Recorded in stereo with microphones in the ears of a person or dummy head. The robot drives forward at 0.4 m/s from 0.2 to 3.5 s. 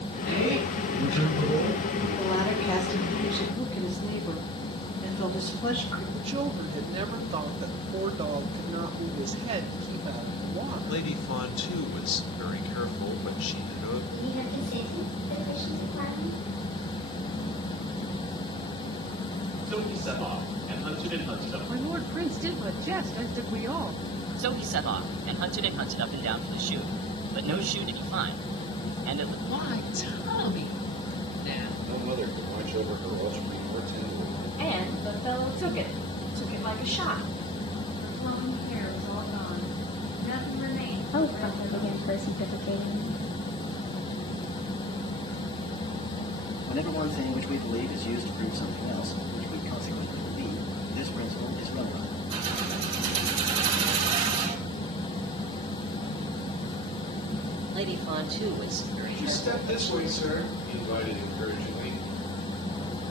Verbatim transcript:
Okay. The latter cast an accusing look at his neighbor and felt his flesh creep. The children had never thought that the poor dog could not move his head to keep out of the water. Lady Fawn, too, was very careful, but she could. Do you have to say something to the fishes department? So he set off, and hunted and hunted up. My Lord Prince did but jest, as did we all. So he set off, and hunted and hunted up and down for the shoe, but no shoe did he find. And it looked... Why, Tommy! Now, no mother could watch over her offspring more tenderly. And the fellow took it. Took it like a shot. Her flowing hair was all gone. Nothing remained. Oh, Papa began perseverating. Whenever one thing which we believe is used to prove something else, which we consequently believe, this principle is relevant. Lady Fawn, too, was very... You step this way, sir, he invited encouragingly.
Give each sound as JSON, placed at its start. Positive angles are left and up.
{"t": 0.2, "sound": "a man speaking", "side_deg": 85, "distance_m": 9.0}
{"t": 2.2, "sound": "a woman speaking", "side_deg": 30, "distance_m": 3.0}
{"t": 6.1, "sound": "a woman speaking", "side_deg": -30, "distance_m": 1.7}
{"t": 10.9, "sound": "a man speaking", "side_deg": 80, "distance_m": 1.3}
{"t": 14.1, "sound": "a woman speaking", "side_deg": 70, "distance_m": 6.5}
{"t": 19.7, "sound": "a man speaking", "side_deg": -5, "distance_m": 8.5}
{"t": 21.7, "sound": "a woman speaking", "side_deg": -15, "distance_m": 0.7}
{"t": 24.4, "sound": "a man speaking", "side_deg": -75, "distance_m": 0.9}
{"t": 29.4, "sound": "a woman speaking", "side_deg": 85, "distance_m": 2.5}
{"t": 31.9, "sound": "a man speaking", "side_deg": -40, "distance_m": 4.0}
{"t": 34.6, "sound": "a woman speaking", "side_deg": 25, "distance_m": 4.0}
{"t": 38.0, "sound": "a woman speaking", "side_deg": 55, "distance_m": 2.5}
{"t": 41.1, "sound": "a woman speaking", "side_deg": 45, "distance_m": 1.0}
{"t": 46.7, "sound": "a man speaking", "side_deg": 45, "distance_m": 2.0}
{"t": 52.3, "sound": "keys jangling", "side_deg": -30, "distance_m": 4.0}
{"t": 57.7, "sound": "a man speaking", "side_deg": -30, "distance_m": 3.0}
{"t": 59.0, "sound": "a man speaking", "side_deg": 60, "distance_m": 7.0}